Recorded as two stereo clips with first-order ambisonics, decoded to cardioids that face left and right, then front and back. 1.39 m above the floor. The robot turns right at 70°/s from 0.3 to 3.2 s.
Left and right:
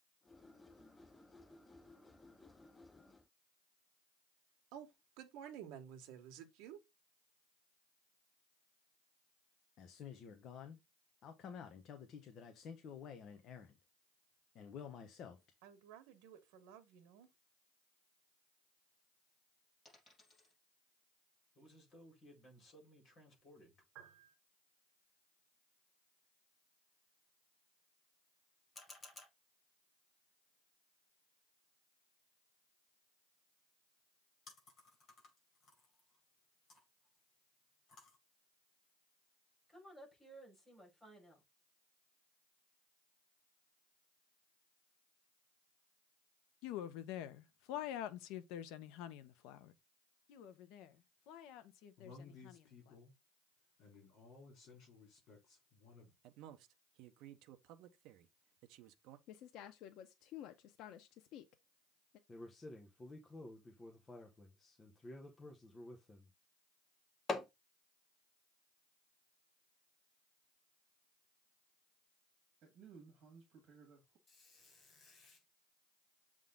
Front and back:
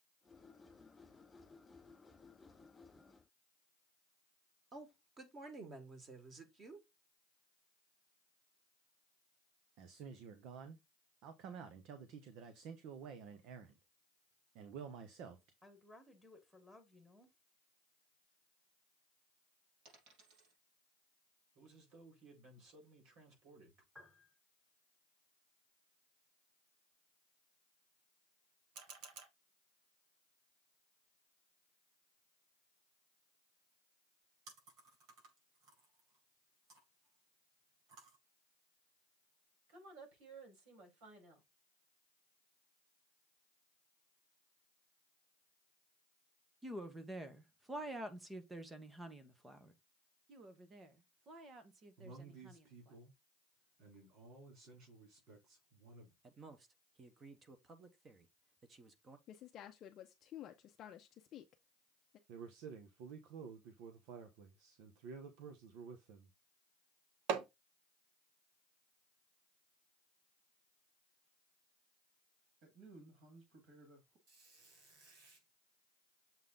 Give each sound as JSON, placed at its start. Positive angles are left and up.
{"t": 4.7, "sound": "a woman speaking", "azimuth_deg": -115, "distance_m": 1.6}
{"t": 9.8, "sound": "a man speaking", "azimuth_deg": 145, "distance_m": 0.9}
{"t": 15.6, "sound": "a woman speaking", "azimuth_deg": -95, "distance_m": 1.5}
{"t": 19.9, "sound": "a dropped coin", "azimuth_deg": 160, "distance_m": 4.0}
{"t": 21.6, "sound": "a man speaking", "azimuth_deg": 145, "distance_m": 5.0}
{"t": 23.9, "sound": "a piano", "azimuth_deg": -110, "distance_m": 2.0}
{"t": 28.8, "sound": "a camera shutter", "azimuth_deg": 165, "distance_m": 1.8}
{"t": 34.5, "sound": "chewing", "azimuth_deg": 150, "distance_m": 5.0}
{"t": 39.7, "sound": "a woman speaking", "azimuth_deg": 175, "distance_m": 4.5}
{"t": 46.6, "sound": "a woman speaking", "azimuth_deg": 100, "distance_m": 1.0}
{"t": 50.3, "sound": "a woman speaking", "azimuth_deg": 120, "distance_m": 1.1}
{"t": 52.0, "sound": "a man speaking", "azimuth_deg": 135, "distance_m": 4.0}
{"t": 56.2, "sound": "a man speaking", "azimuth_deg": -115, "distance_m": 0.9}
{"t": 59.3, "sound": "a woman speaking", "azimuth_deg": 55, "distance_m": 0.7}
{"t": 62.3, "sound": "a man speaking", "azimuth_deg": 170, "distance_m": 0.9}
{"t": 67.3, "sound": "hammering", "azimuth_deg": 165, "distance_m": 0.9}
{"t": 72.6, "sound": "a man speaking", "azimuth_deg": -140, "distance_m": 2.0}
{"t": 74.3, "sound": "a squeak", "azimuth_deg": 145, "distance_m": 5.0}